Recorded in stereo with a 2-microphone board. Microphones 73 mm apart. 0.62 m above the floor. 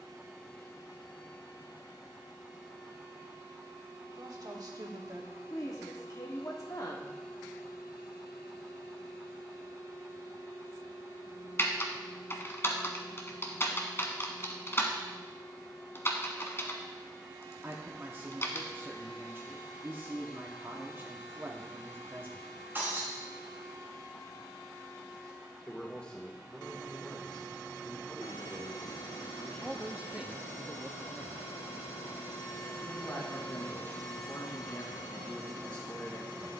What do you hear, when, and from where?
4.2 s a woman speaking: 60° right (ahead or behind), 1.6 m; by 5.4 s 35° right (ahead or behind), 1.0 m
5.5 s a woman speaking: 50° left (ahead or behind), 1.1 m
11.6 s typing on a keyboard: 35° left (ahead or behind), 1.0 m
17.6 s a man speaking: 30° right (ahead or behind), 1.1 m
22.8 s breaking glass: 25° right (ahead or behind), 4.5 m
25.6 s a man speaking: 15° left (ahead or behind), 1.7 m
29.6 s a man speaking: 15° right (ahead or behind), 0.5 m
32.8 s a man speaking: 45° left (ahead or behind), 3 m